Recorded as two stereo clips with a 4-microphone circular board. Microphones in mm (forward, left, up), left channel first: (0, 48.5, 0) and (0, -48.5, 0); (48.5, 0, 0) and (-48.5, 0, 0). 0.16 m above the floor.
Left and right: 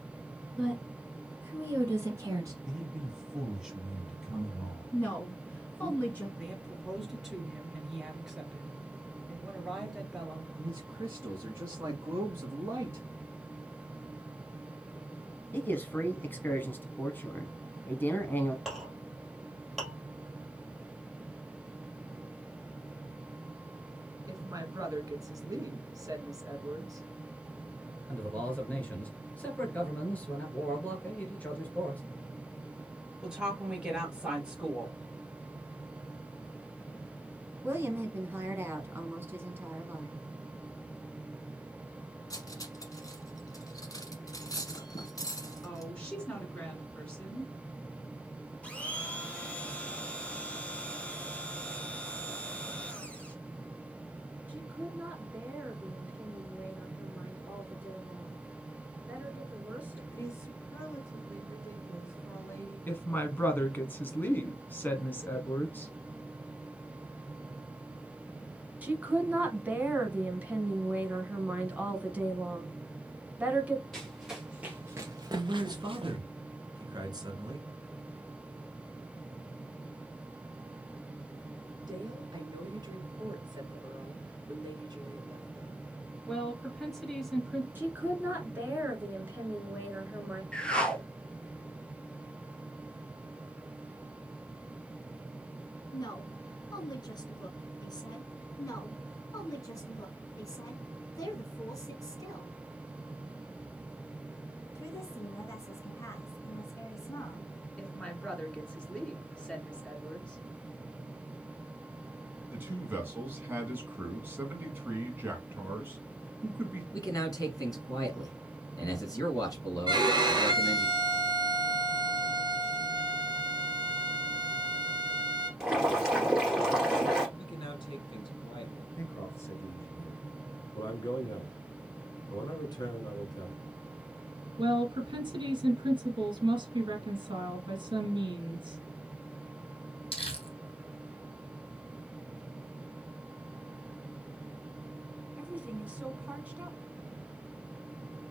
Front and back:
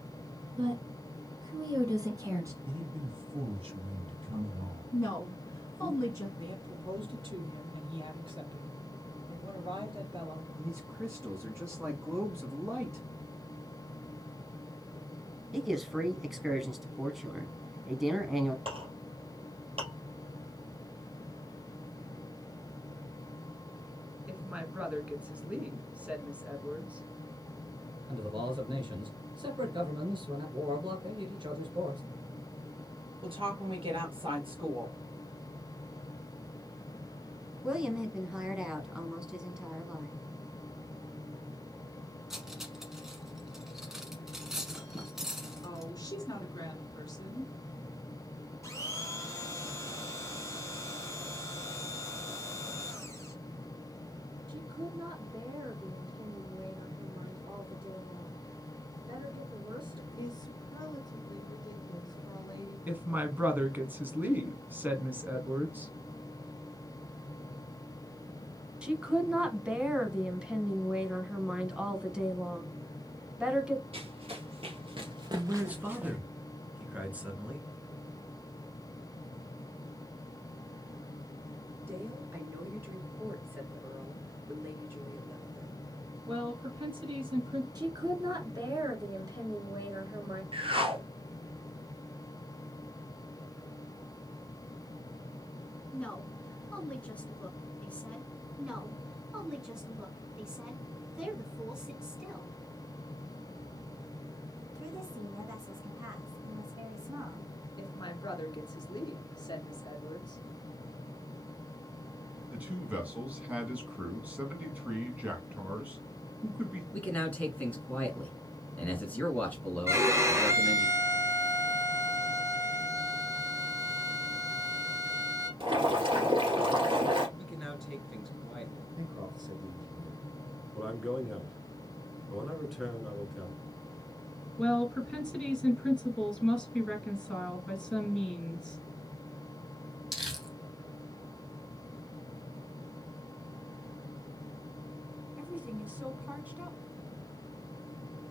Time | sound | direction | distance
0.6 | a woman speaking | 170° right | 2 m
2.7 | a man speaking | 175° right | 3 m
4.9 | a woman speaking | 35° left | 1.3 m
6.4 | a man speaking | straight behind | 3 m
10.6 | a man speaking | 140° right | 2.0 m
15.5 | a man speaking | 95° left | 1.0 m
18.6 | a clink | straight behind | 2.5 m
24.3 | a woman speaking | 110° right | 1.3 m
28.1 | a man speaking | 160° left | 2.5 m
33.2 | a woman speaking | 170° right | 2.5 m
37.6 | a woman speaking | 110° right | 1.1 m
42.3 | cutlery clinking | 95° left | 1.0 m
45.6 | a woman speaking | 20° left | 1.8 m
48.6 | a blender | 25° left | 1.2 m
54.5 | a woman speaking | 160° right | 3 m
60.1 | a woman speaking | 30° left | 1.8 m
62.9 | a woman speaking | 135° left | 1.1 m
68.8 | a woman speaking | 125° right | 1.0 m
73.9 | running footsteps | 175° left | 2.5 m
75.3 | a man speaking | 110° right | 1.6 m
81.9 | a woman speaking | 120° right | 2 m
86.3 | a woman speaking | 175° left | 2.5 m
87.8 | a woman speaking | 155° right | 2.5 m
90.5 | a whoosh | 170° left | 0.9 m
95.9 | a woman speaking | 70° left | 1.5 m
98.6 | a woman speaking | 105° left | 1.8 m
104.8 | a woman speaking | 135° left | 2 m
107.8 | a woman speaking | 15° left | 1.5 m
112.5 | a man speaking | 130° right | 1.6 m
116.9 | a man speaking | 70° left | 2 m
119.9 | a violin | 125° right | 1.2 m
125.6 | boiling | 175° right | 2.5 m
127.4 | a man speaking | 85° left | 2 m
128.9 | a man speaking | 150° left | 1.8 m
130.8 | a man speaking | 90° left | 1.6 m
134.6 | a woman speaking | 80° right | 2 m
140.1 | crumpling | 95° left | 2.0 m
145.4 | a woman speaking | 140° right | 1.0 m